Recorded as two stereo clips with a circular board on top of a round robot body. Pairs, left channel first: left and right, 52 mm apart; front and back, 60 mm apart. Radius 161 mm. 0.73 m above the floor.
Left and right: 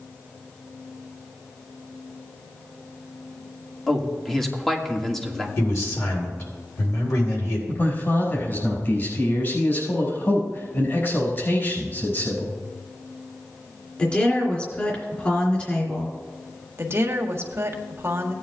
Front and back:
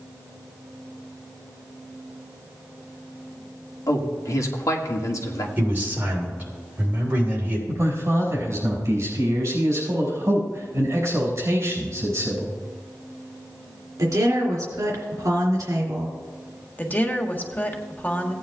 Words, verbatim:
Oh, he is quite convinced of that. He was silent, remembering that he had... "My father has not these fears. He is full of hope and exultation," said Sybil. The dinner was put upon the table. The dinner was put upon the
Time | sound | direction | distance
3.9 | a man speaking | 5° left | 1.8 m
5.6 | a man speaking | 120° left | 4 m
7.7 | a man speaking | 140° left | 4.5 m
14.0 | a woman speaking | 150° left | 3 m
16.8 | a woman speaking | 60° right | 1.6 m